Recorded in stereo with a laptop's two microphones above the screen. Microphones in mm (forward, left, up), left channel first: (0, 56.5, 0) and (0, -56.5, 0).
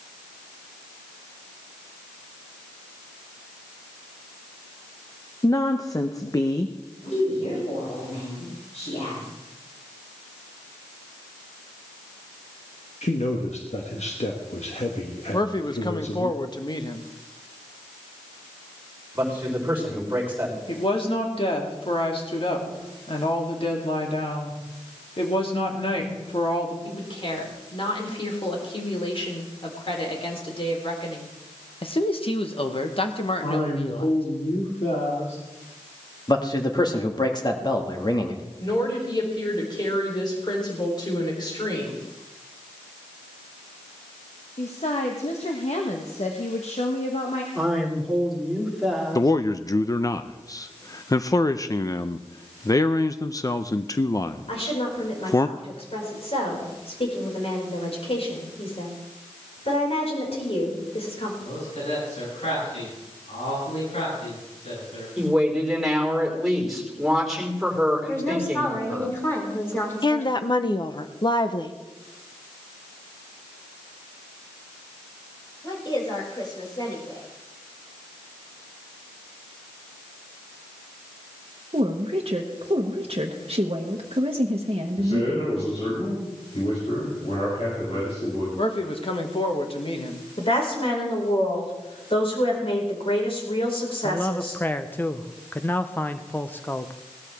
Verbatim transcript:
Nonsense, Bee. Be careful, old man, she added. She noticed that his step was heavy. Murphy was coming forward to meet him. But to the person who breaks that... It was not death, for I stood up, and all the dead lie down. It was not night, for all... You would care, not in fearful accumulation of credit against a day of reckoning. As soon as tea was over, Doctor Martin opened the holding you fast. But to the person who breaks that bell by ringing it. Nor did he appear to carry this principle to an extreme. Besides, Mister Hammond said he would show me about my... I am holding you fast. The warriors drew their knives, and flourishing them, they arranged themselves in two lines. I should not permit myself For... to express it so, speaking with a man with no education, he said. But I imagine that to you, this is comfortable. Those cadets are crafty, awfully crafty, said Sir. He waited an hour at least, watching for her and There's thinking no scholar of any kind who is not... Hand that money over, lively. What is our Christmas anyway? Poor Richard, poor Richard, she wailed, caressing his hand. He said it was a circle. He whispered when our path had led us into it. Murphy was coming forward to meet him. The best men in the world, those who have made the greatest real successes. The love of prayer, too, could now find full scope.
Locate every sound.
5.4 s a woman speaking: 30° left (ahead or behind), 0.5 m
7.0 s a woman speaking: 75° left (ahead or behind), 7 m
13.0 s a man speaking: 80° left, 1.3 m
15.3 s a man speaking: 40° left (ahead or behind), 1.1 m
19.1 s a man speaking: 15° right (ahead or behind), 4 m
20.7 s a woman speaking: 55° left (ahead or behind), 2.5 m
26.8 s a woman speaking: 50° left (ahead or behind), 3.5 m
31.8 s a man speaking: 55° left (ahead or behind), 1.2 m
33.4 s a man speaking: 85° left, 2 m
36.3 s a man speaking: 40° left (ahead or behind), 1.8 m
38.6 s a woman speaking: 40° left (ahead or behind), 3.5 m
44.6 s a woman speaking: 75° left (ahead or behind), 1.2 m
47.5 s a man speaking: centre (ahead or behind), 2.5 m
49.1 s a man speaking: 30° left (ahead or behind), 0.5 m
54.5 s a woman speaking: 60° left (ahead or behind), 5.5 m
61.4 s a man speaking: 85° left, 8 m
65.2 s a woman speaking: centre (ahead or behind), 4.5 m
68.1 s a woman speaking: 20° left (ahead or behind), 4.5 m
70.0 s a woman speaking: 40° left (ahead or behind), 0.8 m
75.6 s a woman speaking: 40° left (ahead or behind), 6 m
81.7 s a woman speaking: 60° right (ahead or behind), 1.2 m
85.0 s a man speaking: 70° left (ahead or behind), 7.5 m
88.6 s a man speaking: 55° left (ahead or behind), 1.7 m
90.4 s a woman speaking: 55° left (ahead or behind), 4.5 m
94.0 s a man speaking: 15° left (ahead or behind), 0.6 m